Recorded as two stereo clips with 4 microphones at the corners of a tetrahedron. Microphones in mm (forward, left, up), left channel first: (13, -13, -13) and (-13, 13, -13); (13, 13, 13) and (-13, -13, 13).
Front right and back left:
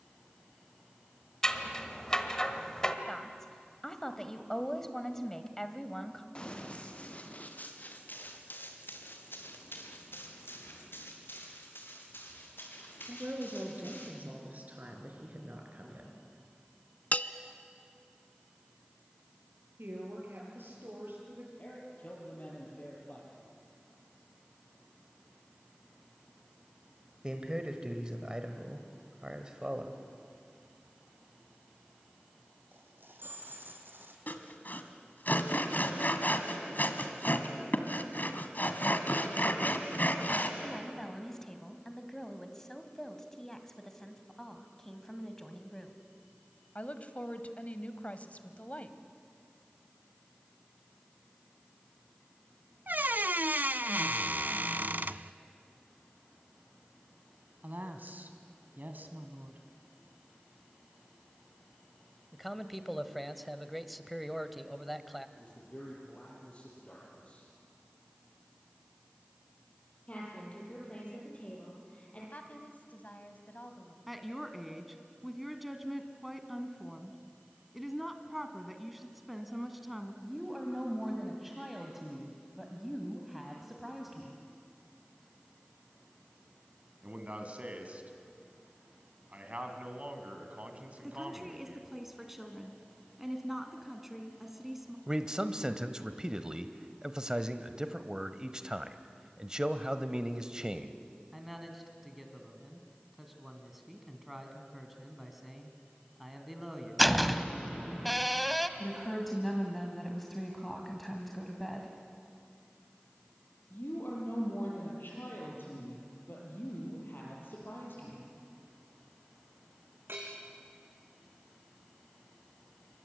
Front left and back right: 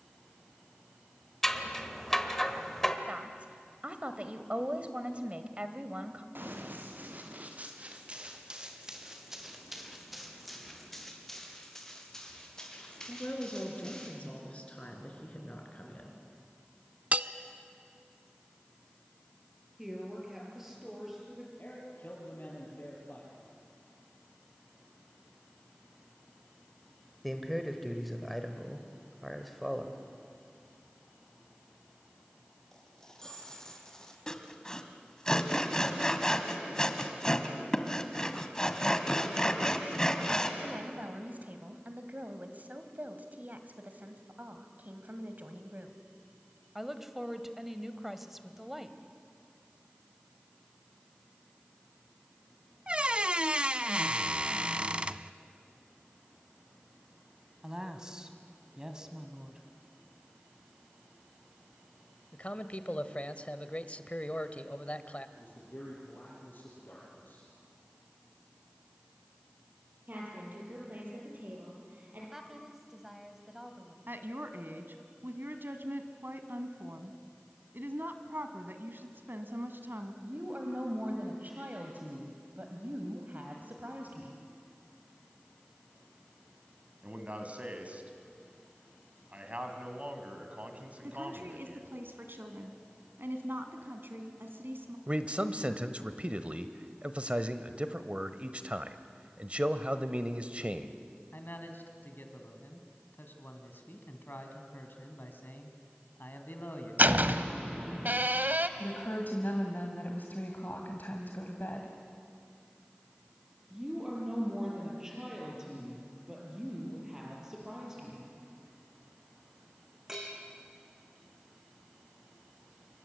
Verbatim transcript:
Fact. I thought that you always wanted to make everyone comfortable. Where was old Jenkins all this time that he had not come in? Here were kept the stores to repair. Killed the men in fair fight. The imperative duties of Idaho are as follow. With a sense of awe came from an adjoining room. I looked forward to any new crisis with delight. Alas, yes, my lord. The common people of France have a great superiority over that class. The very blackness of darkness. Catherine took her place at the table, and happiness desires that all believe. At your age, with your judgment quite unformed, it is not proper that you should spend so much time with me. You are no more than a child to me, but you have surprised me. And when thou sayest, I have no longer a conscience in common. The country is the place for children, and if not the country, a city small. Read some sentence repeatedly, emphasizing a different word each time, and show how the meaning is changed. I managed to get below him, touched one of his feet, and tried to encourage him by saying, I am below you. It occurred to none of them that it was three o'clock and time to go to bed. You are no more than a child to me, but you have surprised me.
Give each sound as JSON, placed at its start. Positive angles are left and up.
{"t": 1.4, "sound": "scissors", "azimuth_deg": -20, "distance_m": 1.5}
{"t": 3.1, "sound": "a woman speaking", "azimuth_deg": -110, "distance_m": 1.7}
{"t": 6.3, "sound": "running footsteps", "azimuth_deg": -105, "distance_m": 3.5}
{"t": 13.1, "sound": "a woman speaking", "azimuth_deg": 100, "distance_m": 4.5}
{"t": 17.1, "sound": "a bell", "azimuth_deg": -85, "distance_m": 0.7}
{"t": 19.8, "sound": "a woman speaking", "azimuth_deg": 145, "distance_m": 7.5}
{"t": 21.6, "sound": "a man speaking", "azimuth_deg": 5, "distance_m": 8.0}
{"t": 27.2, "sound": "a man speaking", "azimuth_deg": 135, "distance_m": 1.5}
{"t": 32.7, "sound": "a dropped coin", "azimuth_deg": 120, "distance_m": 2.5}
{"t": 34.3, "sound": "sawing", "azimuth_deg": -25, "distance_m": 1.5}
{"t": 40.6, "sound": "a woman speaking", "azimuth_deg": -120, "distance_m": 2.0}
{"t": 46.8, "sound": "a woman speaking", "azimuth_deg": -55, "distance_m": 1.5}
{"t": 52.9, "sound": "a squeak", "azimuth_deg": 165, "distance_m": 0.6}
{"t": 57.6, "sound": "a woman speaking", "azimuth_deg": 155, "distance_m": 2.0}
{"t": 62.3, "sound": "a man speaking", "azimuth_deg": 45, "distance_m": 1.2}
{"t": 65.4, "sound": "a man speaking", "azimuth_deg": 15, "distance_m": 7.5}
{"t": 70.1, "sound": "a woman speaking", "azimuth_deg": -100, "distance_m": 8.0}
{"t": 72.3, "sound": "a woman speaking", "azimuth_deg": -55, "distance_m": 2.0}
{"t": 74.1, "sound": "a woman speaking", "azimuth_deg": -135, "distance_m": 1.9}
{"t": 80.2, "sound": "a woman speaking", "azimuth_deg": -140, "distance_m": 2.0}
{"t": 87.0, "sound": "a man speaking", "azimuth_deg": 180, "distance_m": 3.0}
{"t": 91.0, "sound": "a woman speaking", "azimuth_deg": -140, "distance_m": 2.5}
{"t": 95.1, "sound": "a man speaking", "azimuth_deg": -165, "distance_m": 1.1}
{"t": 101.3, "sound": "a man speaking", "azimuth_deg": 50, "distance_m": 3.0}
{"t": 107.0, "sound": "a door slam", "azimuth_deg": -130, "distance_m": 1.0}
{"t": 108.8, "sound": "a woman speaking", "azimuth_deg": 45, "distance_m": 2.0}
{"t": 113.7, "sound": "a woman speaking", "azimuth_deg": -60, "distance_m": 6.5}
{"t": 120.1, "sound": "a bell", "azimuth_deg": 150, "distance_m": 7.0}